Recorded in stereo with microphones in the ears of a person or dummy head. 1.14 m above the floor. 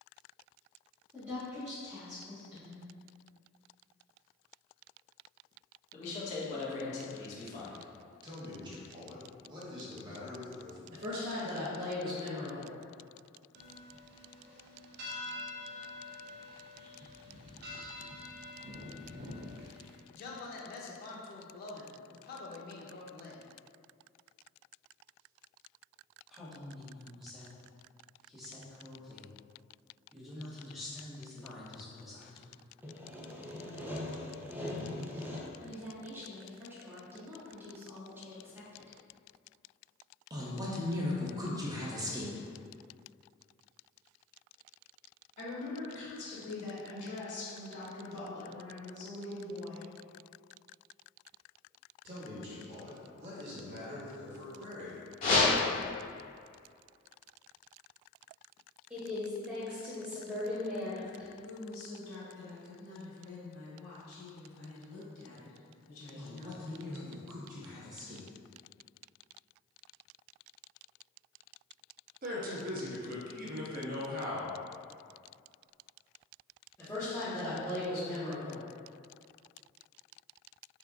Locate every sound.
1.1 s a woman speaking: 15° right (ahead or behind), 1.9 m
5.9 s a man speaking: 40° left (ahead or behind), 1.3 m
8.2 s a man speaking: 25° right (ahead or behind), 1.2 m
10.9 s a man speaking: 55° right (ahead or behind), 0.7 m
13.6 s a bell: 60° right (ahead or behind), 0.6 m
20.1 s a man speaking: 45° left (ahead or behind), 0.6 m
26.3 s a woman speaking: centre (ahead or behind), 1.5 m
32.8 s sawing: 10° right (ahead or behind), 0.6 m
35.6 s a woman speaking: 15° right (ahead or behind), 1.5 m
40.3 s a man speaking: 25° right (ahead or behind), 0.6 m
45.4 s a woman speaking: 65° left (ahead or behind), 1.5 m
52.0 s a man speaking: 55° right (ahead or behind), 1.4 m
55.2 s a whoosh: 30° left (ahead or behind), 0.9 m
58.9 s a woman speaking: 10° right (ahead or behind), 0.8 m
61.3 s a woman speaking: 85° left, 1.9 m
66.2 s a man speaking: 40° right (ahead or behind), 0.6 m
72.2 s a man speaking: 50° right (ahead or behind), 0.8 m
76.8 s a man speaking: 15° left (ahead or behind), 1.6 m